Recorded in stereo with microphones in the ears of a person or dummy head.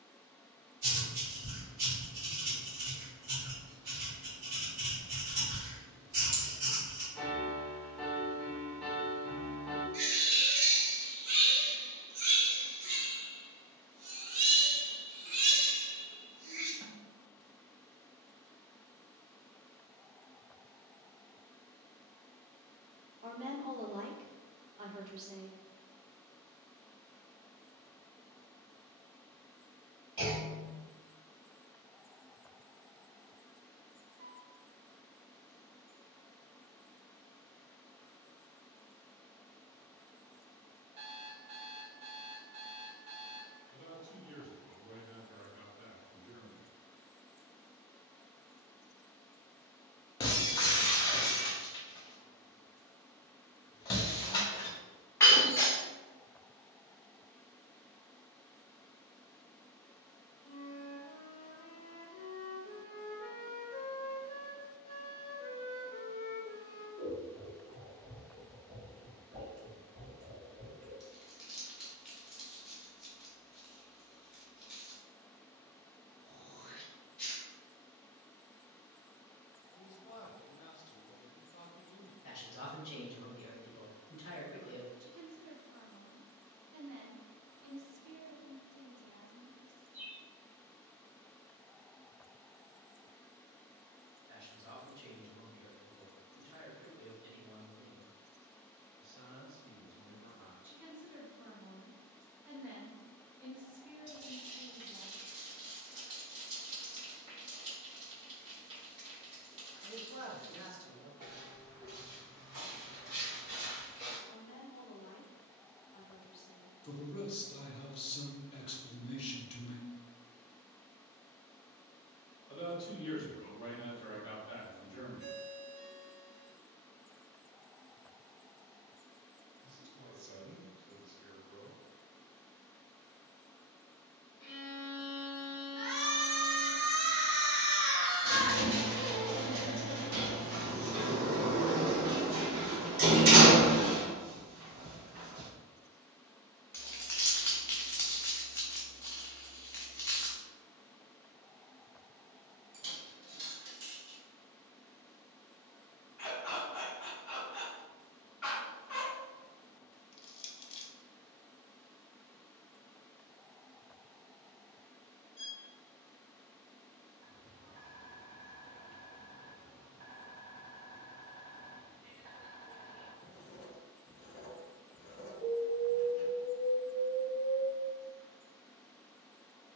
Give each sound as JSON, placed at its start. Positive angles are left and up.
{"t": 0.8, "sound": "writing", "side_deg": -50, "distance_m": 1.5}
{"t": 7.2, "sound": "a piano", "side_deg": 5, "distance_m": 0.7}
{"t": 9.9, "sound": "a bird", "side_deg": -55, "distance_m": 0.9}
{"t": 16.8, "sound": "a snare drum", "side_deg": -15, "distance_m": 0.6}
{"t": 23.2, "sound": "a woman speaking", "side_deg": -50, "distance_m": 1.0}
{"t": 30.2, "sound": "a clunk", "side_deg": -30, "distance_m": 1.9}
{"t": 34.2, "sound": "a flute", "side_deg": -40, "distance_m": 0.7}
{"t": 41.0, "sound": "an alarm clock", "side_deg": -35, "distance_m": 0.8}
{"t": 43.7, "sound": "a man speaking", "side_deg": -20, "distance_m": 1.2}
{"t": 50.2, "sound": "breaking glass", "side_deg": 25, "distance_m": 0.6}
{"t": 55.2, "sound": "breaking glass", "side_deg": 20, "distance_m": 0.6}
{"t": 60.4, "sound": "a flute", "side_deg": 35, "distance_m": 0.6}
{"t": 67.0, "sound": "scissors", "side_deg": -45, "distance_m": 1.4}
{"t": 71.0, "sound": "crumpling", "side_deg": 0, "distance_m": 0.7}
{"t": 76.2, "sound": "throat clearing", "side_deg": 5, "distance_m": 1.3}
{"t": 79.7, "sound": "a man speaking", "side_deg": 45, "distance_m": 0.5}
{"t": 82.2, "sound": "a man speaking", "side_deg": 45, "distance_m": 1.2}
{"t": 85.0, "sound": "a woman speaking", "side_deg": -75, "distance_m": 0.8}
{"t": 89.9, "sound": "a bird", "side_deg": -15, "distance_m": 0.9}
{"t": 94.3, "sound": "a man speaking", "side_deg": -25, "distance_m": 1.9}
{"t": 99.0, "sound": "a man speaking", "side_deg": -70, "distance_m": 1.1}
{"t": 100.6, "sound": "a woman speaking", "side_deg": -10, "distance_m": 0.8}
{"t": 104.1, "sound": "frying", "side_deg": -35, "distance_m": 1.5}
{"t": 109.8, "sound": "a man speaking", "side_deg": -50, "distance_m": 1.1}
{"t": 111.2, "sound": "footsteps", "side_deg": -20, "distance_m": 2.0}
{"t": 114.3, "sound": "a woman speaking", "side_deg": 40, "distance_m": 0.7}
{"t": 116.8, "sound": "a man speaking", "side_deg": 30, "distance_m": 0.8}
{"t": 122.5, "sound": "a man speaking", "side_deg": 25, "distance_m": 1.3}
{"t": 125.2, "sound": "a ringtone", "side_deg": -70, "distance_m": 1.3}
{"t": 129.6, "sound": "a man speaking", "side_deg": -70, "distance_m": 1.3}
{"t": 134.4, "sound": "a violin", "side_deg": 50, "distance_m": 1.7}
{"t": 135.8, "sound": "a shout", "side_deg": -5, "distance_m": 1.8}
{"t": 138.2, "sound": "a squeak", "side_deg": -65, "distance_m": 1.6}
{"t": 140.1, "sound": "a sliding door", "side_deg": -50, "distance_m": 0.9}
{"t": 146.7, "sound": "crumpling", "side_deg": 15, "distance_m": 0.5}
{"t": 152.7, "sound": "a dropped coin", "side_deg": -55, "distance_m": 1.9}
{"t": 156.2, "sound": "a dog barking", "side_deg": 5, "distance_m": 0.7}
{"t": 160.1, "sound": "crushing", "side_deg": 30, "distance_m": 0.5}
{"t": 165.4, "sound": "a violin", "side_deg": -30, "distance_m": 1.8}
{"t": 167.2, "sound": "tapping", "side_deg": -35, "distance_m": 1.1}
{"t": 173.2, "sound": "writing", "side_deg": 35, "distance_m": 0.6}
{"t": 175.4, "sound": "an alarm", "side_deg": -45, "distance_m": 1.0}